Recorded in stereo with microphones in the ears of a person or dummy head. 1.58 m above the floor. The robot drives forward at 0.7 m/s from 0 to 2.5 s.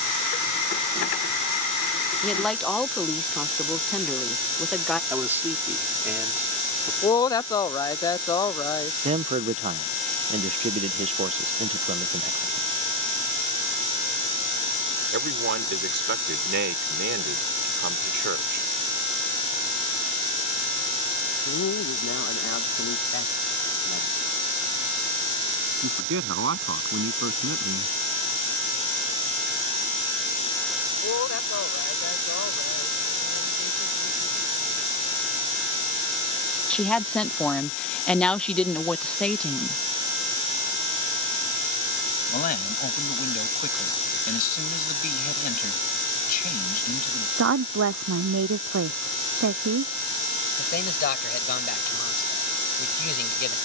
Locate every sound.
2.2 s a man speaking: centre (ahead or behind)
5.1 s a man speaking: 15° right (ahead or behind)
7.0 s a woman speaking: 25° left (ahead or behind)
9.0 s a man speaking: 35° right (ahead or behind)
15.1 s a man speaking: 55° right (ahead or behind)
21.4 s a man speaking: 80° left
25.8 s a man speaking: 75° right (ahead or behind)
31.0 s a woman speaking: 85° left
36.7 s a woman speaking: 5° left (ahead or behind)
42.3 s a man speaking: 45° left (ahead or behind)
47.4 s a woman speaking: 75° right (ahead or behind)
50.6 s a man speaking: 50° left (ahead or behind)